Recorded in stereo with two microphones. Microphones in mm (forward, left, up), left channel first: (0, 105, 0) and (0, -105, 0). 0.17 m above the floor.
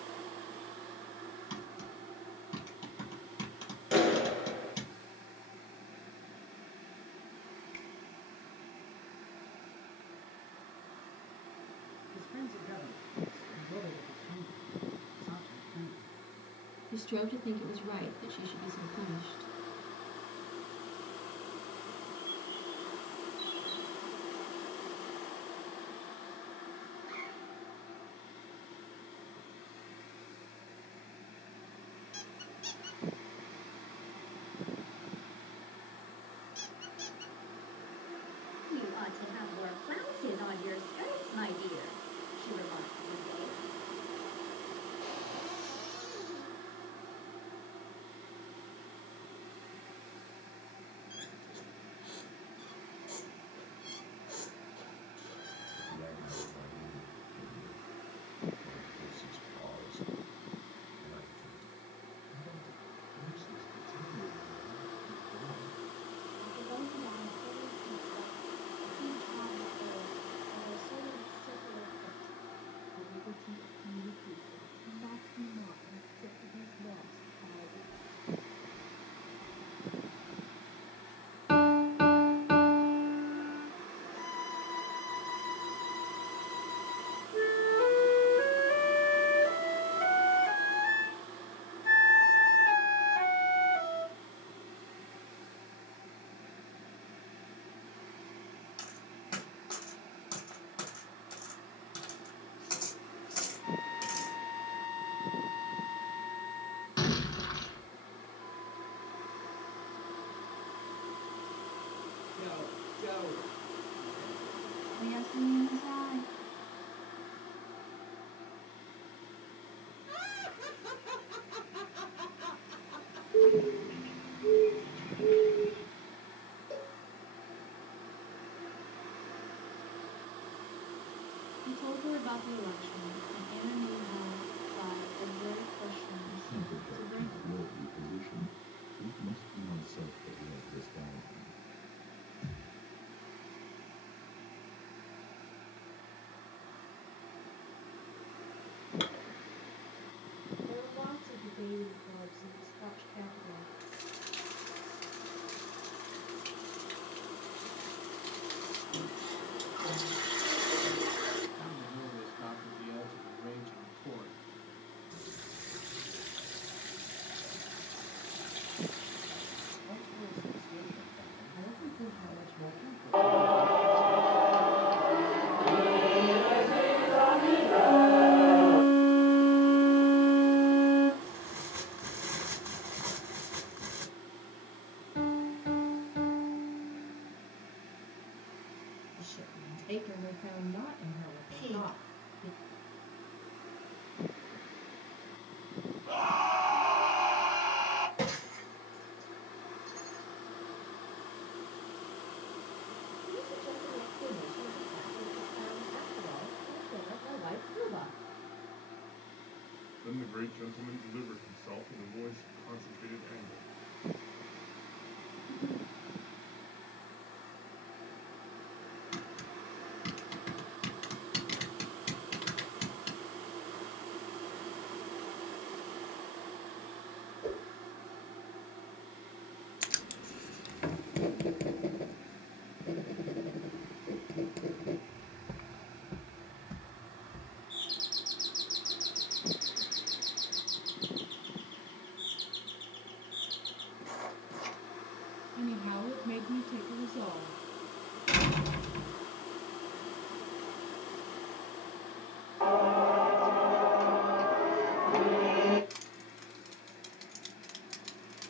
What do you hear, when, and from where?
1.5 s tapping: 20° left (ahead or behind), 3.5 m
3.9 s a clap: centre (ahead or behind), 2.5 m
7.7 s a finger snap: 30° right (ahead or behind), 1.1 m
12.1 s a man speaking: 5° right (ahead or behind), 2.5 m
16.9 s a woman speaking: 25° left (ahead or behind), 1.3 m
22.1 s a bird: 15° right (ahead or behind), 0.6 m
26.9 s a zipper: 20° left (ahead or behind), 3 m
32.1 s a squeak: 80° left, 0.8 m
38.6 s a woman speaking: 20° left (ahead or behind), 1.6 m
45.0 s a cupboard door: centre (ahead or behind), 4 m
51.1 s a squeak: 25° left (ahead or behind), 2 m
55.8 s a man speaking: 5° right (ahead or behind), 2 m
62.3 s a man speaking: 5° right (ahead or behind), 3 m
66.4 s a woman speaking: 25° right (ahead or behind), 1.7 m
73.0 s a woman speaking: 15° left (ahead or behind), 3.5 m
77.9 s footsteps: 60° right (ahead or behind), 0.6 m; by 81.8 s 20° left (ahead or behind), 3.5 m
81.5 s a piano: centre (ahead or behind), 0.8 m
84.1 s a violin: 15° left (ahead or behind), 2.5 m
87.3 s a flute: 50° left (ahead or behind), 1.4 m
98.8 s a dropped coin: 20° left (ahead or behind), 3.5 m
103.6 s a trumpet: 15° left (ahead or behind), 2 m
107.0 s an explosion: 20° left (ahead or behind), 0.7 m
108.4 s a flute: 15° right (ahead or behind), 2.0 m
112.3 s a man speaking: 5° left (ahead or behind), 2.5 m
114.9 s a woman speaking: 15° left (ahead or behind), 1.4 m
120.1 s laughter: 25° left (ahead or behind), 3.5 m
123.3 s a bird: 50° left (ahead or behind), 1.1 m
126.7 s a cowbell: 15° left (ahead or behind), 3 m
131.7 s a woman speaking: 25° right (ahead or behind), 1.0 m
136.2 s a man speaking: 25° left (ahead or behind), 1.7 m
142.4 s a thud: 15° left (ahead or behind), 3 m
149.0 s dishes clattering: 30° left (ahead or behind), 1.0 m
150.7 s a woman speaking: 25° left (ahead or behind), 2.5 m
153.8 s a crack: 5° left (ahead or behind), 3 m
158.9 s a toilet flushing: 25° right (ahead or behind), 1.0 m
161.6 s a man speaking: 5° left (ahead or behind), 1.0 m
165.1 s a running tap: 5° right (ahead or behind), 1.7 m
169.9 s a man speaking: 15° left (ahead or behind), 4 m
171.5 s a man speaking: 25° left (ahead or behind), 1.2 m
173.1 s singing: 5° right (ahead or behind), 1.2 m
177.8 s a flute: 30° left (ahead or behind), 1.0 m
181.2 s tearing paper: 10° right (ahead or behind), 1.5 m
185.2 s a piano: 60° right (ahead or behind), 1.1 m
189.2 s a woman speaking: 30° left (ahead or behind), 2.5 m
191.5 s a woman speaking: 30° right (ahead or behind), 1.5 m
196.1 s a scream: 15° right (ahead or behind), 1.8 m
198.2 s breaking glass: 15° left (ahead or behind), 3 m
203.3 s a woman speaking: 5° left (ahead or behind), 3.5 m
210.0 s a man speaking: 10° left (ahead or behind), 1.9 m
215.4 s a giggle: 5° left (ahead or behind), 3 m
219.1 s tapping: 30° left (ahead or behind), 2.0 m
227.4 s a whoosh: 15° left (ahead or behind), 3.5 m
229.8 s writing: 45° left (ahead or behind), 0.5 m
235.1 s footsteps: 50° right (ahead or behind), 0.8 m; by 237.6 s centre (ahead or behind), 3 m
237.7 s a doorbell: 20° right (ahead or behind), 1.5 m
244.0 s writing: centre (ahead or behind), 2 m
245.6 s a woman speaking: 30° right (ahead or behind), 1.4 m
248.3 s a door slam: 45° left (ahead or behind), 1.4 m
252.6 s singing: 15° left (ahead or behind), 2.5 m
255.9 s crushing: centre (ahead or behind), 1.4 m